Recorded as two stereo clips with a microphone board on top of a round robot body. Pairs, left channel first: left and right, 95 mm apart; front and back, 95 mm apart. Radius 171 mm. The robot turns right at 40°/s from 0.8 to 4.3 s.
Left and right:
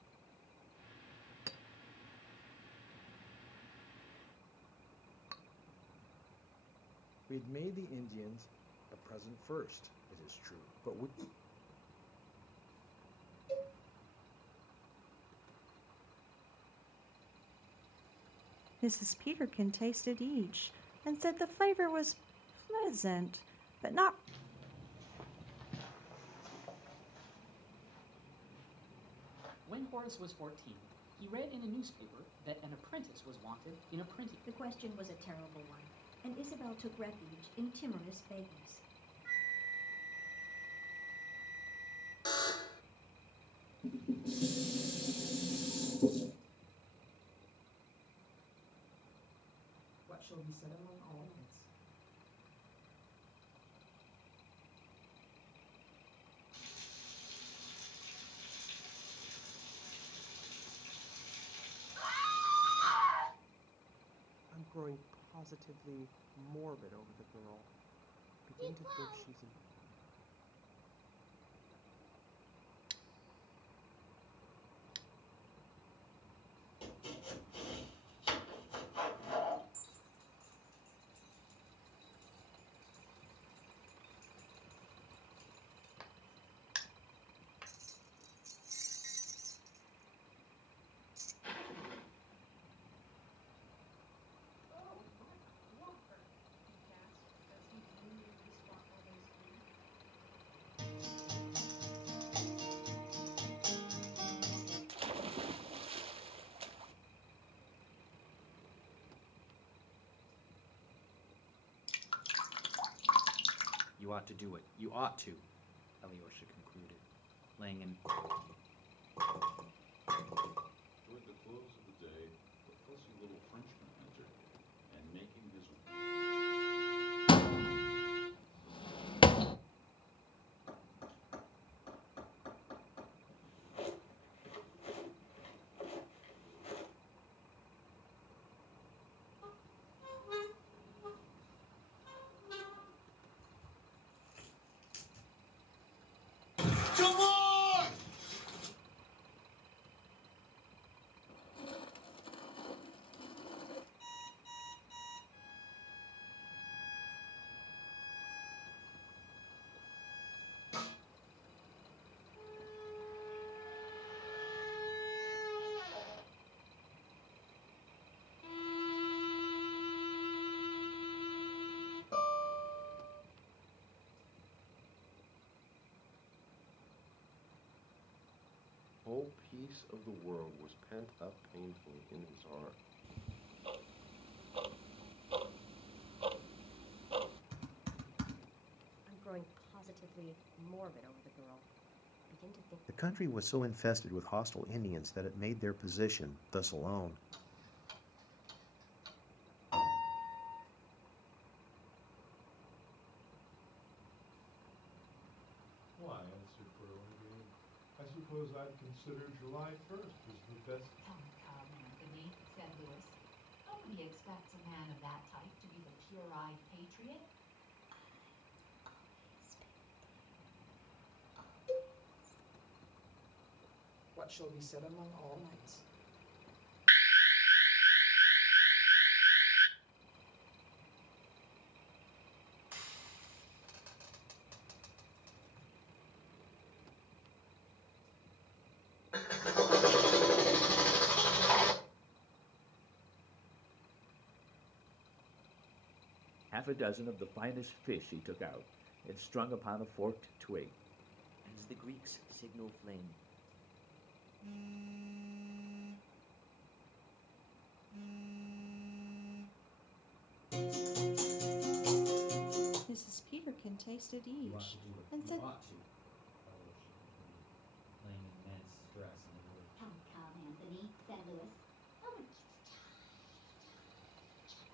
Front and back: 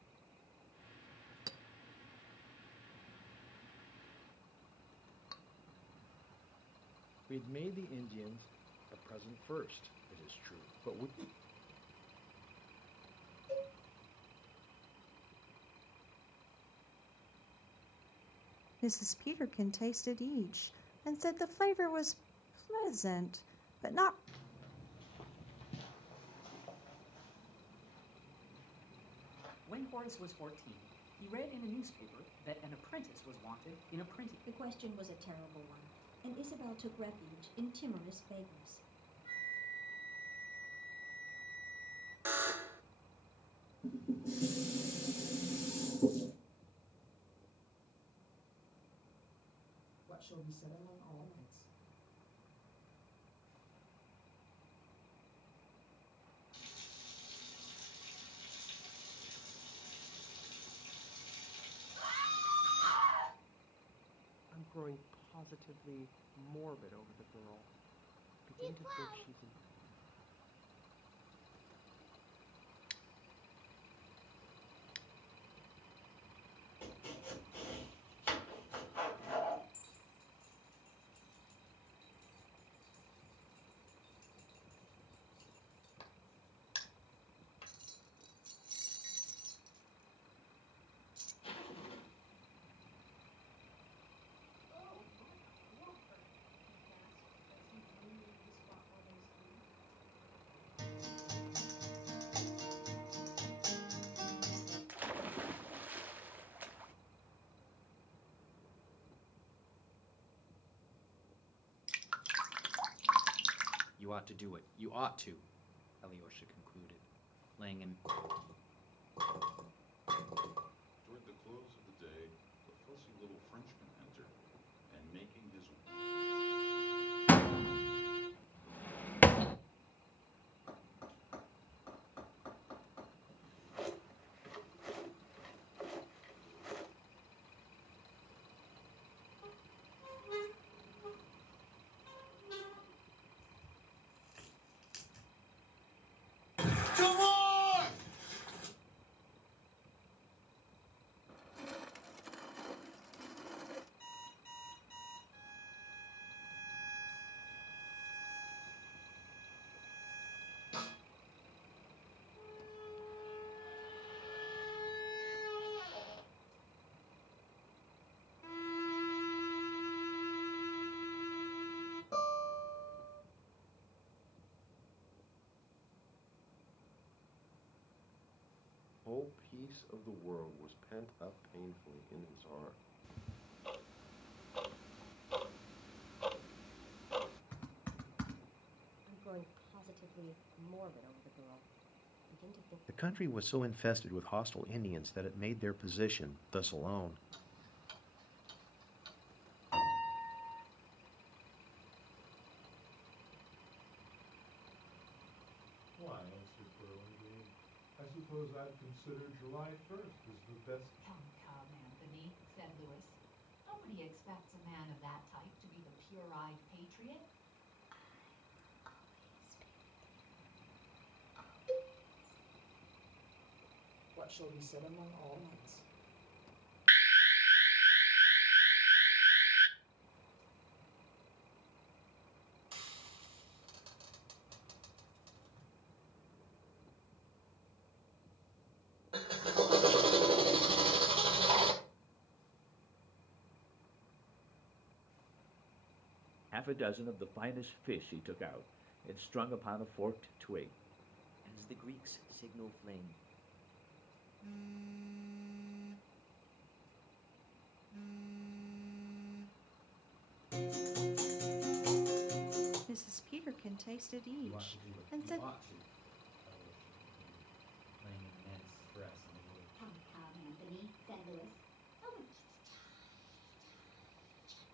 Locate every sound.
1.5 s a clink: 145° right, 0.7 m; by 5.4 s 30° right, 0.7 m
7.3 s a man speaking: 60° left, 0.8 m
11.2 s a whoosh: 110° left, 0.9 m
13.5 s a cowbell: 65° left, 4.5 m
18.8 s a woman speaking: 35° right, 0.6 m
24.3 s footsteps: 85° right, 1.5 m; by 29.6 s 50° left, 6 m
29.7 s a man speaking: 60° right, 1.6 m
34.5 s a woman speaking: 160° left, 1.9 m
39.2 s a flute: straight ahead, 2 m
42.2 s a buzzer: 115° left, 1.2 m
43.8 s dishes clattering: 65° left, 5 m
50.1 s a woman speaking: 25° left, 4 m
56.5 s a running tap: 40° left, 5.5 m
62.0 s a scream: 175° right, 3 m
64.5 s a woman speaking: 60° right, 0.8 m
68.6 s a child speaking: 95° right, 0.9 m
72.9 s scissors: 75° right, 0.6 m
76.8 s chopping: 70° left, 5 m
79.7 s keys jangling: 45° left, 6 m
86.0 s a crack: 10° right, 2 m
87.7 s keys jangling: 145° right, 0.5 m
91.4 s a zipper: 15° left, 2.0 m
94.7 s a woman speaking: 40° left, 6.5 m
100.8 s a guitar: 130° right, 2 m
104.9 s a splash: 110° right, 0.6 m
111.9 s dripping: 100° left, 0.7 m
114.0 s a man speaking: 60° left, 1.1 m
118.0 s knocking: 155° right, 2.5 m
121.0 s a man speaking: 90° left, 3.5 m
125.9 s a violin: 30° left, 3 m
127.3 s a door slam: 70° left, 0.7 m
130.7 s tapping: 70° left, 7 m
133.3 s a drawer: 90° left, 1.6 m
139.4 s a squeak: 45° left, 3 m
143.4 s tearing paper: 90° left, 4.5 m
146.6 s a shout: 70° left, 5 m
151.3 s crushing: 90° left, 0.9 m
154.0 s an alarm clock: 70° left, 6.5 m
155.3 s a violin: 115° left, 1.1 m
160.7 s a snare drum: 35° left, 6.5 m
162.3 s a squeak: 40° left, 0.9 m
168.4 s a violin: 60° left, 1.0 m
172.1 s a guitar: 50° left, 5 m
179.1 s a man speaking: 40° right, 1.2 m
183.0 s ticking: 85° right, 0.7 m
187.5 s typing on a keyboard: 75° right, 0.7 m
189.1 s a woman speaking: 175° left, 1.0 m
192.9 s a man speaking: 65° left, 0.6 m
197.3 s ticking: 140° right, 1.6 m
199.7 s a piano: 60° left, 4.5 m
206.0 s a man speaking: 60° left, 5.5 m
211.0 s a woman speaking: 40° left, 6.5 m
217.9 s whispering: 100° right, 2.5 m
221.7 s a cowbell: 100° left, 1.8 m
224.2 s a woman speaking: 175° left, 2 m
226.9 s an alarm: 135° right, 0.7 m
232.7 s frying: 160° right, 2.5 m
239.1 s a drill: 165° left, 1.6 m
246.5 s a man speaking: 125° right, 0.6 m
251.4 s a man speaking: 135° right, 1.0 m
254.4 s a phone buzzing: 100° right, 1.0 m
260.5 s a guitar: 70° left, 5.5 m
262.9 s a woman speaking: 100° left, 1.0 m
264.4 s a man speaking: 80° left, 3 m
269.8 s a woman speaking: 80° left, 4 m
272.3 s whispering: 130° left, 2.5 m